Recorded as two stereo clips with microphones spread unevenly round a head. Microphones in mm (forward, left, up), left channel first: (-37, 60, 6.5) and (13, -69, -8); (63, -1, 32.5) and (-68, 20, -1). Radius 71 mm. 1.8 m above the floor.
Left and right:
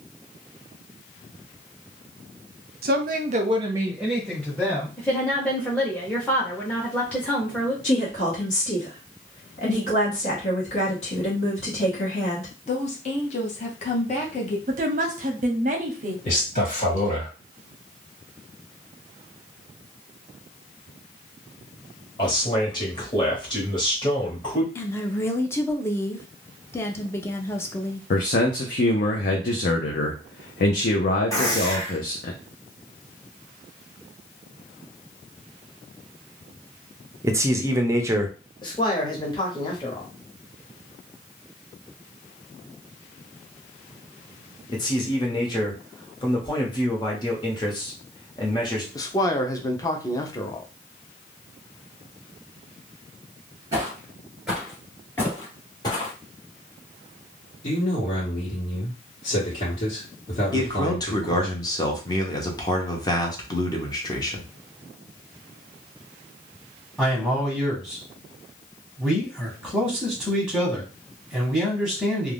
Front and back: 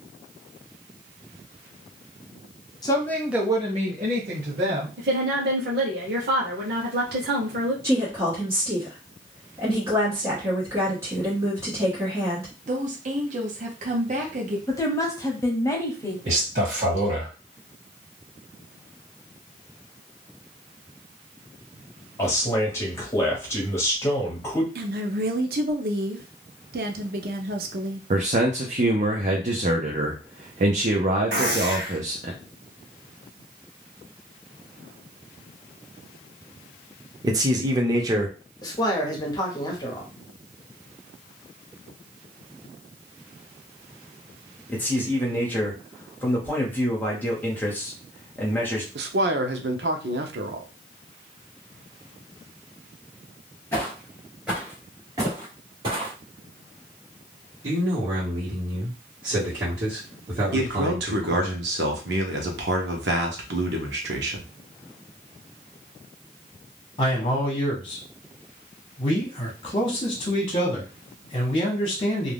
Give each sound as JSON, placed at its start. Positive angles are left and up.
{"t": 2.8, "sound": "a woman speaking", "azimuth_deg": -60, "distance_m": 0.7}
{"t": 5.0, "sound": "a woman speaking", "azimuth_deg": -170, "distance_m": 0.8}
{"t": 7.8, "sound": "a woman speaking", "azimuth_deg": 95, "distance_m": 1.1}
{"t": 12.7, "sound": "a woman speaking", "azimuth_deg": 135, "distance_m": 0.8}
{"t": 14.7, "sound": "a woman speaking", "azimuth_deg": -55, "distance_m": 0.7}
{"t": 16.2, "sound": "a man speaking", "azimuth_deg": 130, "distance_m": 1.8}
{"t": 22.2, "sound": "a man speaking", "azimuth_deg": 55, "distance_m": 1.1}
{"t": 24.8, "sound": "a woman speaking", "azimuth_deg": 170, "distance_m": 0.6}
{"t": 28.1, "sound": "a man speaking", "azimuth_deg": 130, "distance_m": 0.6}
{"t": 31.3, "sound": "a gunshot", "azimuth_deg": 165, "distance_m": 1.1}
{"t": 37.2, "sound": "a man speaking", "azimuth_deg": -125, "distance_m": 0.5}
{"t": 38.6, "sound": "a man speaking", "azimuth_deg": 50, "distance_m": 0.9}
{"t": 44.7, "sound": "a man speaking", "azimuth_deg": 60, "distance_m": 1.1}
{"t": 49.0, "sound": "a man speaking", "azimuth_deg": 175, "distance_m": 0.6}
{"t": 53.7, "sound": "footsteps", "azimuth_deg": -20, "distance_m": 1.9}
{"t": 57.6, "sound": "a man speaking", "azimuth_deg": 130, "distance_m": 1.4}
{"t": 60.5, "sound": "a man speaking", "azimuth_deg": 170, "distance_m": 0.8}
{"t": 67.0, "sound": "a man speaking", "azimuth_deg": 25, "distance_m": 1.0}